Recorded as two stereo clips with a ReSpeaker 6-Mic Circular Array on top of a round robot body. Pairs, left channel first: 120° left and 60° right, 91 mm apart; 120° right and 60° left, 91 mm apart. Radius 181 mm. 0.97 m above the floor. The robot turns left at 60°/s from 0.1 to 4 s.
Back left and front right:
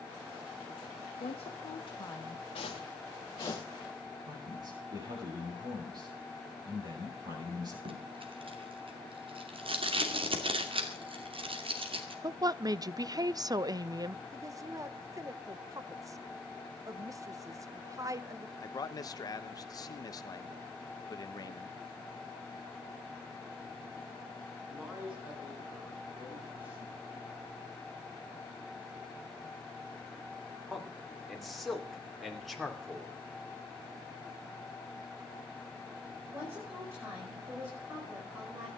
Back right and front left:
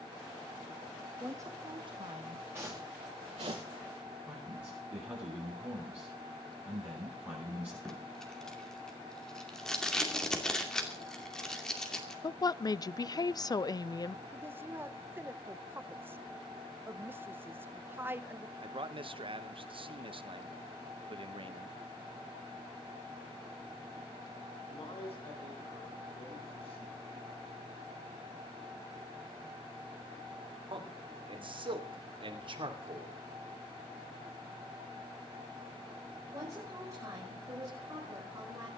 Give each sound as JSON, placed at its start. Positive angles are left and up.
{"t": 1.2, "sound": "a woman speaking", "azimuth_deg": 130, "distance_m": 1.5}
{"t": 2.5, "sound": "footsteps", "azimuth_deg": 125, "distance_m": 5.0}
{"t": 4.3, "sound": "a man speaking", "azimuth_deg": -10, "distance_m": 9.5}
{"t": 7.8, "sound": "tape being pulled", "azimuth_deg": -35, "distance_m": 2.5}
{"t": 12.2, "sound": "a woman speaking", "azimuth_deg": -90, "distance_m": 0.6}
{"t": 14.3, "sound": "a woman speaking", "azimuth_deg": -5, "distance_m": 1.0}
{"t": 18.6, "sound": "a man speaking", "azimuth_deg": 75, "distance_m": 1.3}
{"t": 24.7, "sound": "a man speaking", "azimuth_deg": -135, "distance_m": 9.5}
{"t": 30.7, "sound": "a man speaking", "azimuth_deg": 30, "distance_m": 3.0}
{"t": 36.3, "sound": "a woman speaking", "azimuth_deg": 5, "distance_m": 6.0}